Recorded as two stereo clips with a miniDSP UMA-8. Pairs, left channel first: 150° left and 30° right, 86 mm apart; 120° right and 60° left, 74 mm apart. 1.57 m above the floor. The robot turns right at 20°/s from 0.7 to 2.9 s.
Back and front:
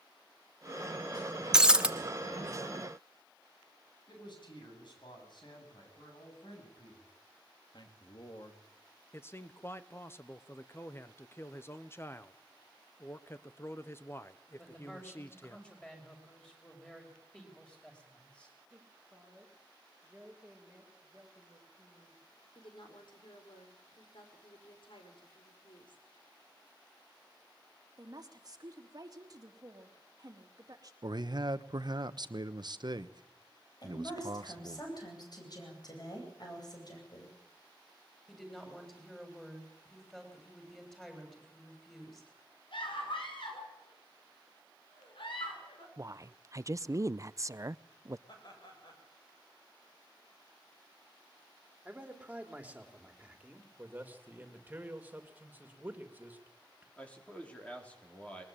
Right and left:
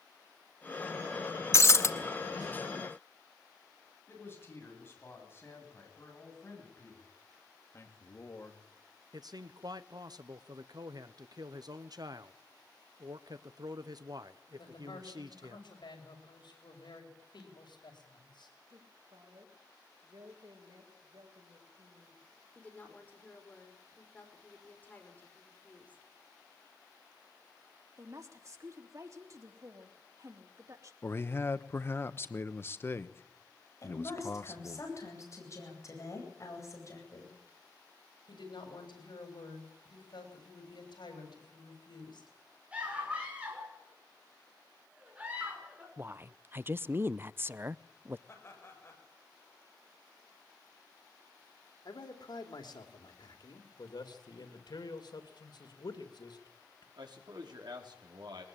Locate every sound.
1.5 s breaking glass: 105° right, 1.2 m; by 1.9 s 100° right, 1.2 m
4.1 s a man speaking: straight behind, 9 m
7.7 s a man speaking: 175° right, 3.5 m
9.1 s a man speaking: 90° left, 1.0 m
14.6 s a man speaking: 130° right, 6.5 m
18.7 s a woman speaking: 45° left, 6 m
22.6 s a woman speaking: 170° left, 5 m
28.0 s a woman speaking: 15° left, 3 m
31.0 s a man speaking: 65° right, 1.1 m
33.8 s a woman speaking: 170° right, 9.5 m
38.3 s a woman speaking: 125° right, 7.5 m
42.7 s a scream: 130° left, 6 m
46.0 s a woman speaking: 10° left, 0.5 m
48.3 s laughter: 175° right, 8 m
51.9 s a man speaking: 105° right, 3 m
53.8 s a man speaking: 100° right, 3 m
57.0 s a man speaking: 75° left, 4.5 m